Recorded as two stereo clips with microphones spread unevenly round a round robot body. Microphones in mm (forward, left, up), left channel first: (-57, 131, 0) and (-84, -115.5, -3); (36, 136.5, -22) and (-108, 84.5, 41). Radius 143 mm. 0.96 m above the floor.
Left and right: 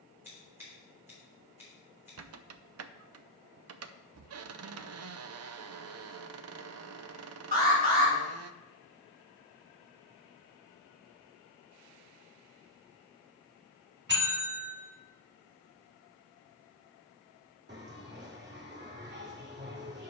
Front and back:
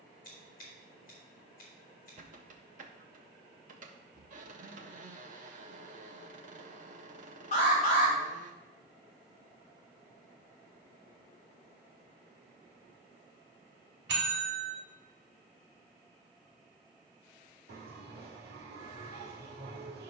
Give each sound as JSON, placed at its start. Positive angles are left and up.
{"t": 0.2, "sound": "scissors", "azimuth_deg": -15, "distance_m": 3.0}
{"t": 2.2, "sound": "a squeak", "azimuth_deg": -120, "distance_m": 0.5}
{"t": 7.5, "sound": "an alarm", "azimuth_deg": -35, "distance_m": 2.5}
{"t": 14.1, "sound": "a bell", "azimuth_deg": -135, "distance_m": 1.9}
{"t": 17.7, "sound": "a bell", "azimuth_deg": -145, "distance_m": 1.7}